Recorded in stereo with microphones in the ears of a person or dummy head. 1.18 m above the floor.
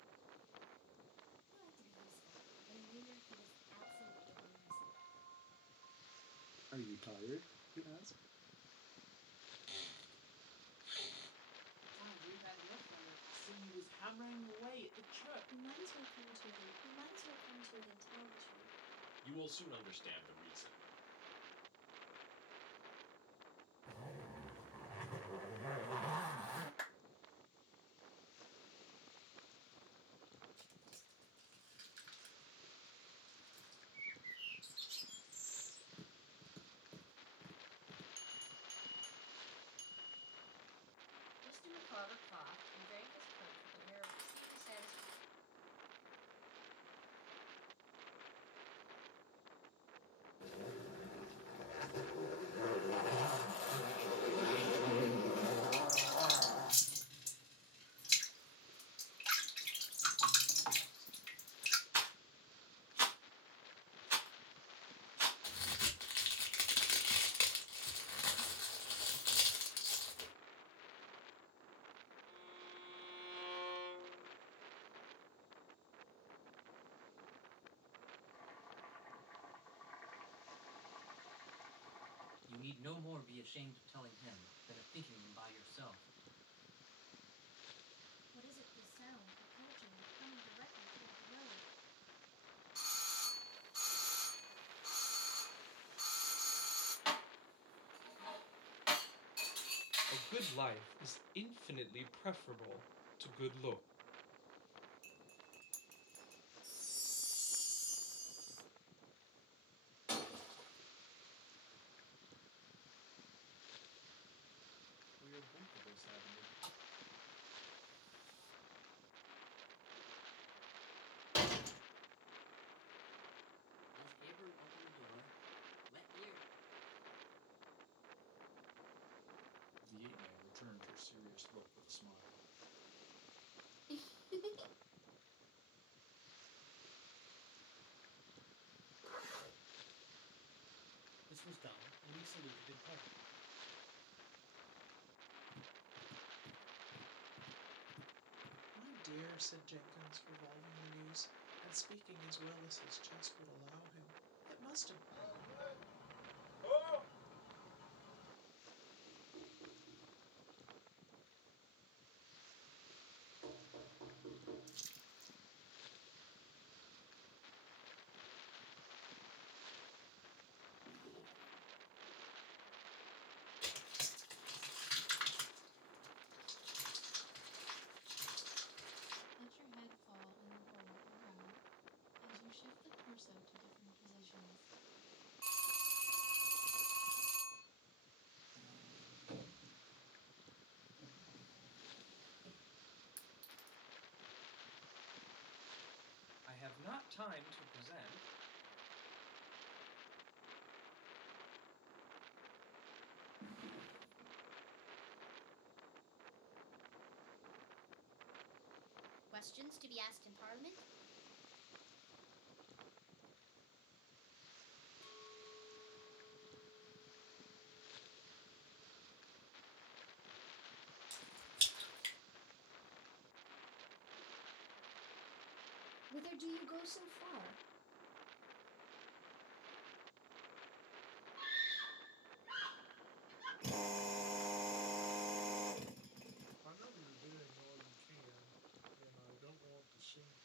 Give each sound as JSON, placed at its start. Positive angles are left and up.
{"t": 1.5, "sound": "a woman speaking", "side_deg": -45, "distance_m": 1.6}
{"t": 3.8, "sound": "a piano", "side_deg": -50, "distance_m": 0.7}
{"t": 6.7, "sound": "a man speaking", "side_deg": -15, "distance_m": 0.5}
{"t": 9.7, "sound": "a squeak", "side_deg": 5, "distance_m": 0.9}
{"t": 11.9, "sound": "a woman speaking", "side_deg": -50, "distance_m": 1.3}
{"t": 13.3, "sound": "a woman speaking", "side_deg": 10, "distance_m": 1.1}
{"t": 15.5, "sound": "a woman speaking", "side_deg": 35, "distance_m": 0.6}
{"t": 16.8, "sound": "a woman speaking", "side_deg": -15, "distance_m": 1.8}
{"t": 19.2, "sound": "a man speaking", "side_deg": 25, "distance_m": 1.4}
{"t": 23.9, "sound": "a zipper", "side_deg": 5, "distance_m": 1.1}
{"t": 26.8, "sound": "a clap", "side_deg": 0, "distance_m": 1.3}
{"t": 30.6, "sound": "tearing paper", "side_deg": -60, "distance_m": 1.4}
{"t": 33.9, "sound": "a bird", "side_deg": -25, "distance_m": 0.7}
{"t": 35.9, "sound": "tapping", "side_deg": -10, "distance_m": 0.7}
{"t": 38.2, "sound": "a bell", "side_deg": -40, "distance_m": 0.9}
{"t": 41.4, "sound": "a woman speaking", "side_deg": 10, "distance_m": 1.5}
{"t": 44.0, "sound": "a dropped coin", "side_deg": -50, "distance_m": 0.9}
{"t": 50.4, "sound": "a zipper", "side_deg": 40, "distance_m": 0.7}
{"t": 55.7, "sound": "dripping", "side_deg": 0, "distance_m": 1.7}
{"t": 61.9, "sound": "a rattle", "side_deg": -10, "distance_m": 0.5}
{"t": 65.4, "sound": "a crack", "side_deg": 15, "distance_m": 0.6}
{"t": 72.3, "sound": "a violin", "side_deg": -5, "distance_m": 1.9}
{"t": 78.3, "sound": "chopping", "side_deg": 5, "distance_m": 0.9}
{"t": 82.5, "sound": "a man speaking", "side_deg": -15, "distance_m": 2.0}
{"t": 88.3, "sound": "a woman speaking", "side_deg": 40, "distance_m": 1.5}
{"t": 92.8, "sound": "a doorbell", "side_deg": -5, "distance_m": 2.0}
{"t": 97.0, "sound": "dishes clattering", "side_deg": -5, "distance_m": 1.3}
{"t": 100.1, "sound": "a man speaking", "side_deg": 40, "distance_m": 0.7}
{"t": 105.0, "sound": "cutlery clinking", "side_deg": -75, "distance_m": 1.2}
{"t": 106.6, "sound": "a chime", "side_deg": -5, "distance_m": 0.8}
{"t": 110.1, "sound": "breaking glass", "side_deg": -10, "distance_m": 0.8}
{"t": 115.2, "sound": "a man speaking", "side_deg": -5, "distance_m": 0.9}
{"t": 116.6, "sound": "a thud", "side_deg": -10, "distance_m": 2.0}
{"t": 121.3, "sound": "a door slam", "side_deg": -15, "distance_m": 1.5}
{"t": 123.9, "sound": "a man speaking", "side_deg": 50, "distance_m": 1.3}
{"t": 129.8, "sound": "a man speaking", "side_deg": -85, "distance_m": 1.0}
{"t": 133.9, "sound": "a giggle", "side_deg": -5, "distance_m": 1.4}
{"t": 139.0, "sound": "a zipper", "side_deg": 5, "distance_m": 1.5}
{"t": 141.3, "sound": "a man speaking", "side_deg": -45, "distance_m": 0.7}
{"t": 145.5, "sound": "tapping", "side_deg": -25, "distance_m": 1.2}
{"t": 148.8, "sound": "a woman speaking", "side_deg": -55, "distance_m": 0.9}
{"t": 155.1, "sound": "a shout", "side_deg": 50, "distance_m": 0.7}
{"t": 159.1, "sound": "knocking", "side_deg": -70, "distance_m": 0.9}
{"t": 164.7, "sound": "a splash", "side_deg": -70, "distance_m": 0.6}
{"t": 170.8, "sound": "a drawer", "side_deg": 10, "distance_m": 1.3}
{"t": 173.6, "sound": "tearing paper", "side_deg": -15, "distance_m": 2.0}
{"t": 179.4, "sound": "a woman speaking", "side_deg": 30, "distance_m": 1.5}
{"t": 185.4, "sound": "a phone ringing", "side_deg": -75, "distance_m": 1.4}
{"t": 188.6, "sound": "a sliding door", "side_deg": -40, "distance_m": 0.8}
{"t": 193.2, "sound": "a clink", "side_deg": -80, "distance_m": 1.0}
{"t": 196.5, "sound": "a man speaking", "side_deg": 0, "distance_m": 1.0}
{"t": 203.4, "sound": "a drawer", "side_deg": -40, "distance_m": 0.7}
{"t": 209.3, "sound": "a woman speaking", "side_deg": -80, "distance_m": 0.7}
{"t": 215.0, "sound": "a clink", "side_deg": 20, "distance_m": 1.4}
{"t": 221.1, "sound": "a crack", "side_deg": -20, "distance_m": 0.9}
{"t": 226.1, "sound": "a woman speaking", "side_deg": -20, "distance_m": 0.6}
{"t": 231.4, "sound": "a scream", "side_deg": -10, "distance_m": 2.0}
{"t": 233.6, "sound": "a drill", "side_deg": -30, "distance_m": 1.6}
{"t": 236.6, "sound": "a man speaking", "side_deg": -50, "distance_m": 0.8}